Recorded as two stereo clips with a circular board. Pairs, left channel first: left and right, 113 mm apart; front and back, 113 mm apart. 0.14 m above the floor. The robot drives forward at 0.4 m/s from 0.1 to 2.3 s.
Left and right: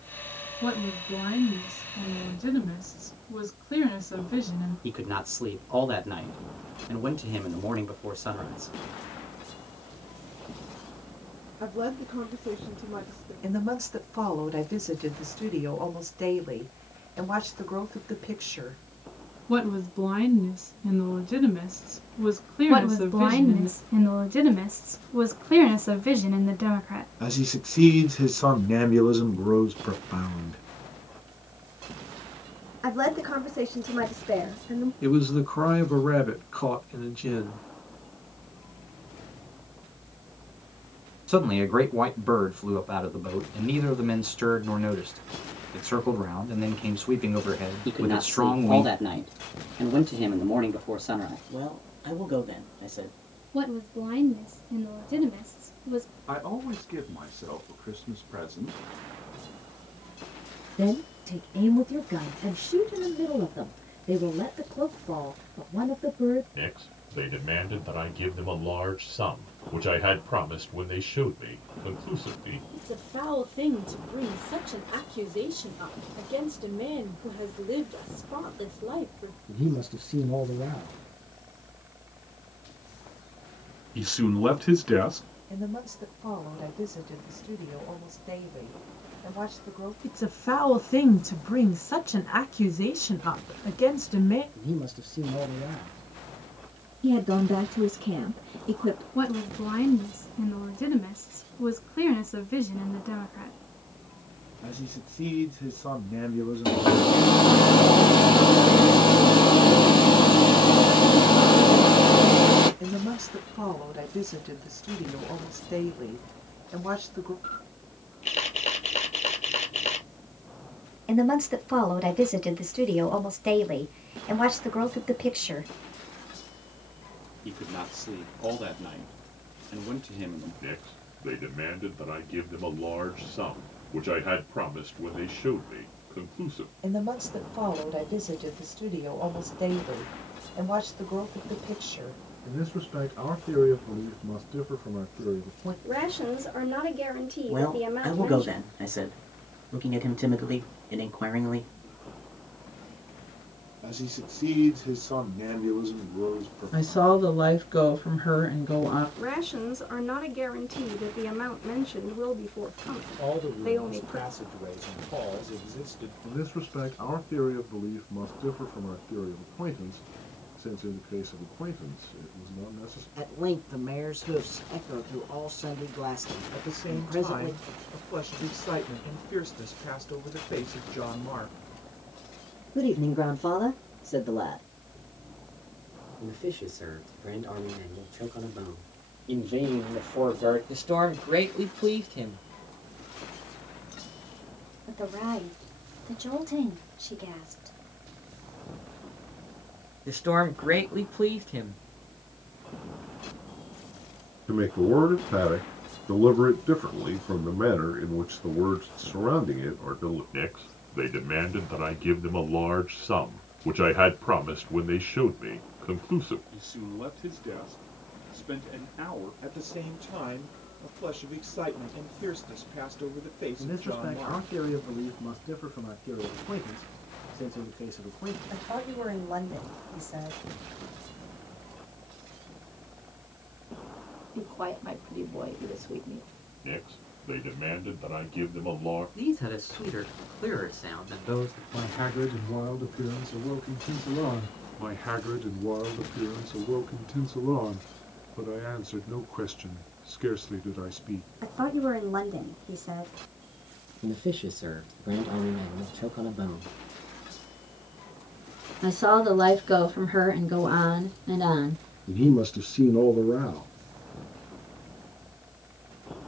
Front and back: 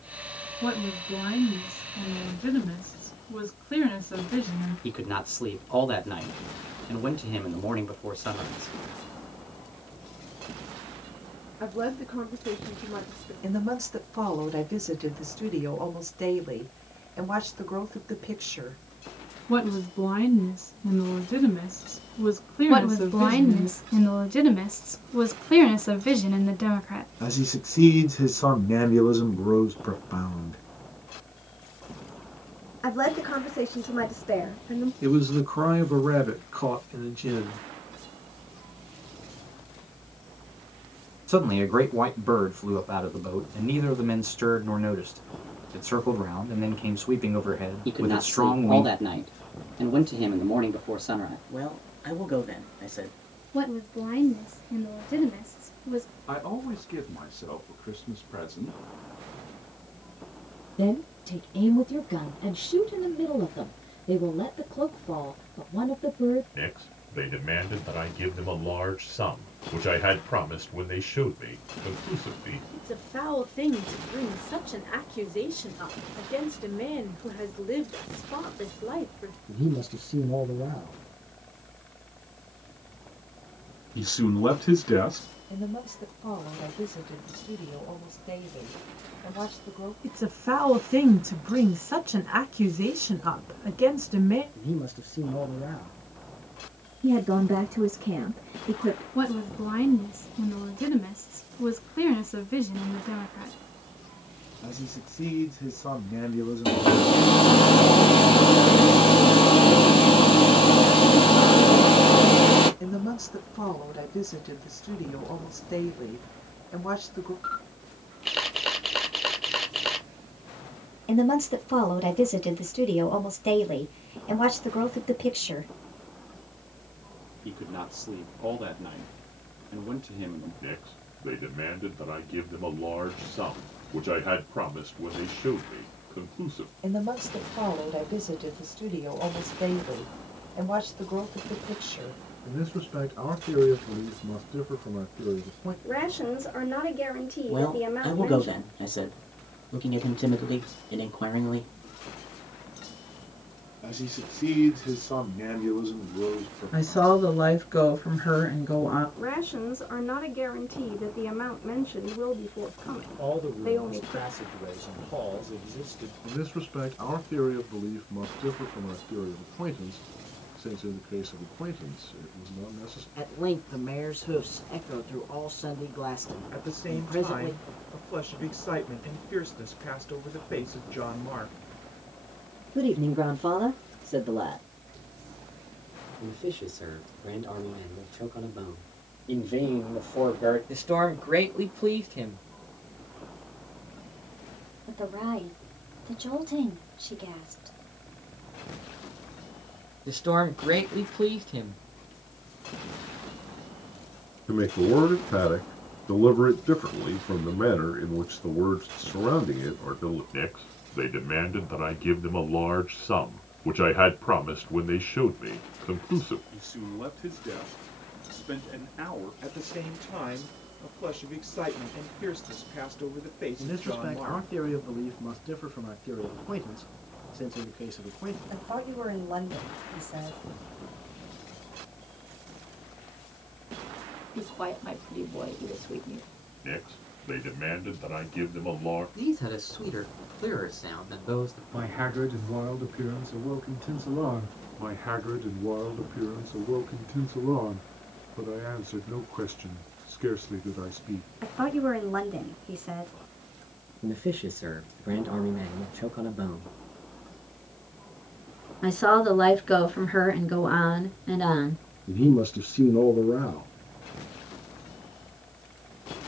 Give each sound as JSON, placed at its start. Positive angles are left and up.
{"t": 0.6, "sound": "a woman speaking", "azimuth_deg": 40, "distance_m": 2.0}
{"t": 4.8, "sound": "a man speaking", "azimuth_deg": -60, "distance_m": 1.8}
{"t": 11.6, "sound": "a woman speaking", "azimuth_deg": -100, "distance_m": 2.0}
{"t": 13.4, "sound": "a woman speaking", "azimuth_deg": -135, "distance_m": 2.0}
{"t": 19.5, "sound": "a woman speaking", "azimuth_deg": -15, "distance_m": 1.5}
{"t": 22.7, "sound": "a woman speaking", "azimuth_deg": -70, "distance_m": 1.2}
{"t": 27.2, "sound": "a man speaking", "azimuth_deg": 10, "distance_m": 1.2}
{"t": 32.8, "sound": "a woman speaking", "azimuth_deg": -45, "distance_m": 1.6}
{"t": 35.0, "sound": "a man speaking", "azimuth_deg": 155, "distance_m": 1.7}
{"t": 41.3, "sound": "a man speaking", "azimuth_deg": -155, "distance_m": 1.6}
{"t": 47.9, "sound": "a man speaking", "azimuth_deg": -150, "distance_m": 2.5}
{"t": 51.5, "sound": "a man speaking", "azimuth_deg": -80, "distance_m": 2.0}
{"t": 53.5, "sound": "a woman speaking", "azimuth_deg": -65, "distance_m": 2.5}
{"t": 56.3, "sound": "a man speaking", "azimuth_deg": -40, "distance_m": 2.0}
{"t": 60.8, "sound": "a woman speaking", "azimuth_deg": -30, "distance_m": 1.6}
{"t": 66.5, "sound": "a man speaking", "azimuth_deg": -60, "distance_m": 3.0}
{"t": 72.7, "sound": "a woman speaking", "azimuth_deg": -75, "distance_m": 2.5}
{"t": 79.5, "sound": "a man speaking", "azimuth_deg": -170, "distance_m": 2.0}
{"t": 84.0, "sound": "a man speaking", "azimuth_deg": -10, "distance_m": 1.6}
{"t": 85.5, "sound": "a woman speaking", "azimuth_deg": -35, "distance_m": 2.5}
{"t": 90.0, "sound": "a woman speaking", "azimuth_deg": 130, "distance_m": 1.3}
{"t": 94.5, "sound": "a man speaking", "azimuth_deg": -60, "distance_m": 1.4}
{"t": 97.0, "sound": "a woman speaking", "azimuth_deg": -120, "distance_m": 1.9}
{"t": 99.2, "sound": "a woman speaking", "azimuth_deg": 45, "distance_m": 1.2}
{"t": 104.6, "sound": "a man speaking", "azimuth_deg": 35, "distance_m": 1.2}
{"t": 106.7, "sound": "a hair dryer", "azimuth_deg": 40, "distance_m": 0.9}
{"t": 112.8, "sound": "a woman speaking", "azimuth_deg": -40, "distance_m": 1.8}
{"t": 117.4, "sound": "a camera shutter", "azimuth_deg": 90, "distance_m": 0.6}
{"t": 121.1, "sound": "a woman speaking", "azimuth_deg": -10, "distance_m": 2.0}
{"t": 127.5, "sound": "a man speaking", "azimuth_deg": -155, "distance_m": 1.8}
{"t": 130.6, "sound": "a man speaking", "azimuth_deg": -145, "distance_m": 2.0}
{"t": 136.8, "sound": "a woman speaking", "azimuth_deg": -140, "distance_m": 2.5}
{"t": 142.4, "sound": "a man speaking", "azimuth_deg": -130, "distance_m": 1.5}
{"t": 145.8, "sound": "a woman speaking", "azimuth_deg": -65, "distance_m": 2.5}
{"t": 147.5, "sound": "a man speaking", "azimuth_deg": -25, "distance_m": 2.5}
{"t": 153.8, "sound": "a man speaking", "azimuth_deg": -75, "distance_m": 2.5}
{"t": 156.7, "sound": "a woman speaking", "azimuth_deg": 55, "distance_m": 1.6}
{"t": 159.2, "sound": "a woman speaking", "azimuth_deg": 0, "distance_m": 1.1}
{"t": 163.2, "sound": "a man speaking", "azimuth_deg": -135, "distance_m": 1.4}
{"t": 166.2, "sound": "a man speaking", "azimuth_deg": 105, "distance_m": 1.2}
{"t": 173.2, "sound": "a man speaking", "azimuth_deg": -55, "distance_m": 1.4}
{"t": 176.5, "sound": "a man speaking", "azimuth_deg": 60, "distance_m": 1.4}
{"t": 182.8, "sound": "a man speaking", "azimuth_deg": 135, "distance_m": 1.6}
{"t": 186.2, "sound": "a man speaking", "azimuth_deg": -140, "distance_m": 2.5}
{"t": 189.3, "sound": "a man speaking", "azimuth_deg": -55, "distance_m": 2.5}
{"t": 190.7, "sound": "a man speaking", "azimuth_deg": -115, "distance_m": 2.5}
{"t": 194.9, "sound": "a woman speaking", "azimuth_deg": -140, "distance_m": 2.5}
{"t": 200.1, "sound": "a man speaking", "azimuth_deg": -155, "distance_m": 1.5}
{"t": 204.5, "sound": "a man speaking", "azimuth_deg": -45, "distance_m": 1.2}
{"t": 210.3, "sound": "a man speaking", "azimuth_deg": -45, "distance_m": 1.1}
{"t": 216.5, "sound": "a man speaking", "azimuth_deg": -120, "distance_m": 2.5}
{"t": 219.4, "sound": "a man speaking", "azimuth_deg": -95, "distance_m": 2.0}
{"t": 223.6, "sound": "a man speaking", "azimuth_deg": 80, "distance_m": 1.2}
{"t": 228.5, "sound": "a woman speaking", "azimuth_deg": -140, "distance_m": 3.0}
{"t": 234.3, "sound": "a woman speaking", "azimuth_deg": -65, "distance_m": 1.7}
{"t": 236.6, "sound": "a man speaking", "azimuth_deg": -85, "distance_m": 2.5}
{"t": 239.2, "sound": "a man speaking", "azimuth_deg": 30, "distance_m": 2.0}
{"t": 241.7, "sound": "a man speaking", "azimuth_deg": 120, "distance_m": 2.0}
{"t": 244.8, "sound": "a man speaking", "azimuth_deg": -160, "distance_m": 1.0}
{"t": 251.4, "sound": "a woman speaking", "azimuth_deg": -105, "distance_m": 1.2}
{"t": 254.0, "sound": "a man speaking", "azimuth_deg": -115, "distance_m": 1.8}
{"t": 258.8, "sound": "a woman speaking", "azimuth_deg": -75, "distance_m": 1.5}
{"t": 262.1, "sound": "a man speaking", "azimuth_deg": 20, "distance_m": 1.3}